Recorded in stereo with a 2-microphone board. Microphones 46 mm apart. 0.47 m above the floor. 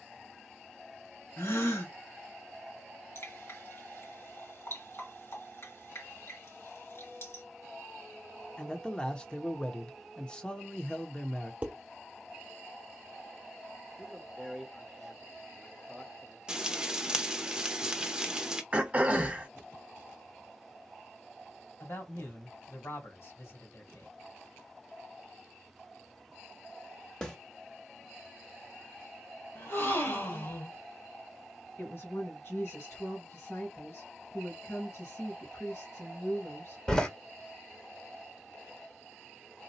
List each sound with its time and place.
1.4 s a gasp: 65° left (ahead or behind), 1.5 m
3.1 s dripping: 60° left (ahead or behind), 2.5 m
8.6 s a man speaking: 20° left (ahead or behind), 0.7 m
11.6 s dishes clattering: 25° right (ahead or behind), 1.1 m
14.0 s a man speaking: centre (ahead or behind), 0.9 m
16.5 s frying: 15° right (ahead or behind), 0.7 m
18.7 s throat clearing: 25° right (ahead or behind), 1.1 m
21.8 s a man speaking: 60° left (ahead or behind), 2.5 m
27.2 s a snare drum: 15° left (ahead or behind), 1.5 m
29.6 s a gasp: 60° left (ahead or behind), 2.5 m
31.8 s a woman speaking: 60° left (ahead or behind), 2.5 m
36.9 s a door slam: 20° left (ahead or behind), 1.3 m